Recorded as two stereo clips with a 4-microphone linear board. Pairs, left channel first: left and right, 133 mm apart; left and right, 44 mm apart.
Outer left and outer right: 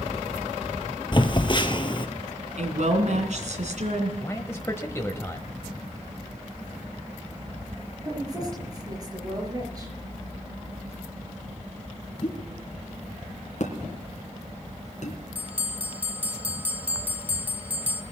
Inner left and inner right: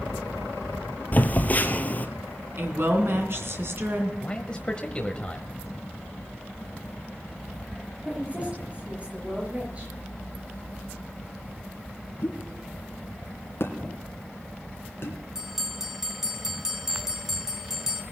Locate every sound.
1.1 s a phone buzzing: 40° left (ahead or behind), 1.0 m
2.6 s a woman speaking: 65° right (ahead or behind), 2.5 m
4.2 s a man speaking: 20° left (ahead or behind), 1.1 m
8.1 s a woman speaking: 30° right (ahead or behind), 4.5 m
12.2 s a pop: 65° left (ahead or behind), 3 m
15.3 s a bell: 10° right (ahead or behind), 1.4 m